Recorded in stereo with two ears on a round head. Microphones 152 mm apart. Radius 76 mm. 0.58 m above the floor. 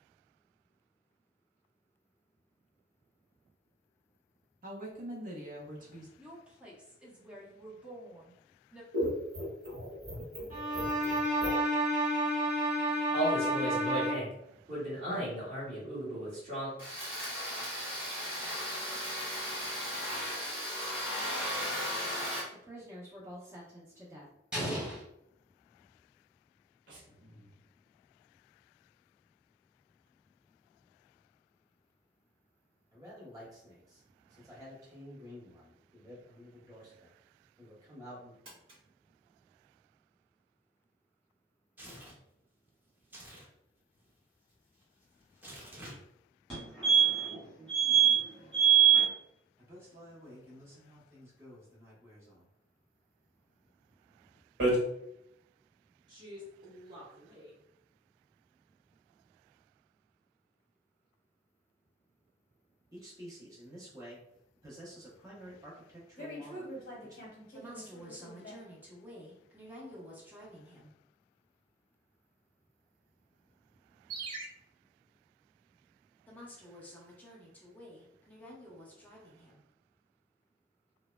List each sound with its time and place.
4.6 s a woman speaking: 50° right (ahead or behind), 0.9 m
6.2 s a woman speaking: 5° right (ahead or behind), 0.6 m
8.9 s scissors: 80° right, 0.9 m
10.5 s a violin: 10° right (ahead or behind), 1.5 m
13.1 s a man speaking: 40° right (ahead or behind), 1.6 m
16.8 s sawing: 10° right (ahead or behind), 1.2 m
22.5 s a woman speaking: 15° right (ahead or behind), 0.6 m
24.5 s an explosion: 5° right (ahead or behind), 1.1 m
26.9 s breathing: 70° right (ahead or behind), 0.7 m
32.9 s a man speaking: 20° right (ahead or behind), 1.0 m
38.5 s crumpling: 35° right (ahead or behind), 1.6 m
41.8 s tearing paper: 10° right (ahead or behind), 0.6 m
46.5 s a fire alarm: 5° left (ahead or behind), 1.6 m
49.6 s a man speaking: 15° right (ahead or behind), 0.9 m
54.6 s hammering: 80° right, 1.1 m
56.1 s a woman speaking: 25° right (ahead or behind), 1.3 m
62.9 s a man speaking: 20° right (ahead or behind), 0.8 m
66.2 s a woman speaking: 45° left (ahead or behind), 0.9 m
67.5 s a woman speaking: 10° right (ahead or behind), 0.7 m
74.1 s a ringtone: 50° right (ahead or behind), 0.9 m
76.3 s a woman speaking: 10° left (ahead or behind), 0.6 m